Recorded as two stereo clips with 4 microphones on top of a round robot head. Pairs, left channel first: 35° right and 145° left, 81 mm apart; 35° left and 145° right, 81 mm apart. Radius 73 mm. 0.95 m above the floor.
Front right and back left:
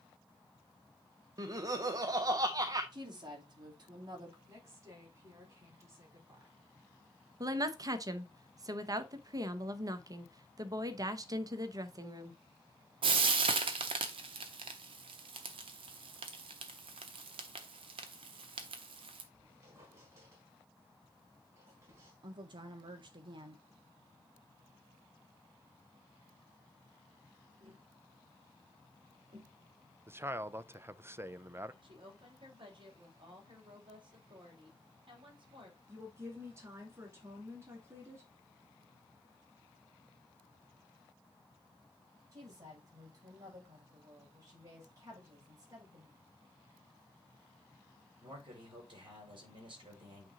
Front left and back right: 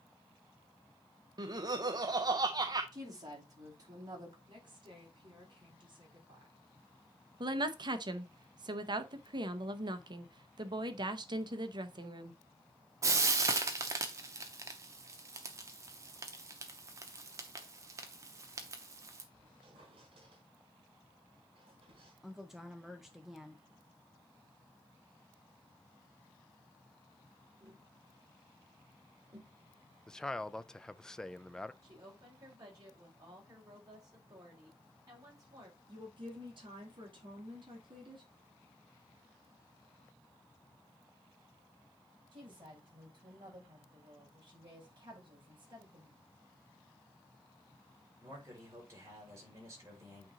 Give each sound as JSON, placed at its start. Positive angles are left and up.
{"t": 1.4, "sound": "laughter", "azimuth_deg": -175, "distance_m": 0.6}
{"t": 2.9, "sound": "a woman speaking", "azimuth_deg": 175, "distance_m": 3.0}
{"t": 4.5, "sound": "a woman speaking", "azimuth_deg": -165, "distance_m": 3.5}
{"t": 7.4, "sound": "a woman speaking", "azimuth_deg": -170, "distance_m": 0.8}
{"t": 13.0, "sound": "frying", "azimuth_deg": 165, "distance_m": 0.6}
{"t": 19.3, "sound": "a squeak", "azimuth_deg": -160, "distance_m": 3.0}
{"t": 22.2, "sound": "a woman speaking", "azimuth_deg": 130, "distance_m": 0.6}
{"t": 27.6, "sound": "tapping", "azimuth_deg": 165, "distance_m": 3.5}
{"t": 30.1, "sound": "a man speaking", "azimuth_deg": 115, "distance_m": 0.5}
{"t": 31.8, "sound": "a woman speaking", "azimuth_deg": 170, "distance_m": 3.0}
{"t": 35.9, "sound": "a woman speaking", "azimuth_deg": -160, "distance_m": 3.0}
{"t": 42.3, "sound": "a woman speaking", "azimuth_deg": -170, "distance_m": 6.0}
{"t": 48.2, "sound": "a man speaking", "azimuth_deg": 165, "distance_m": 5.0}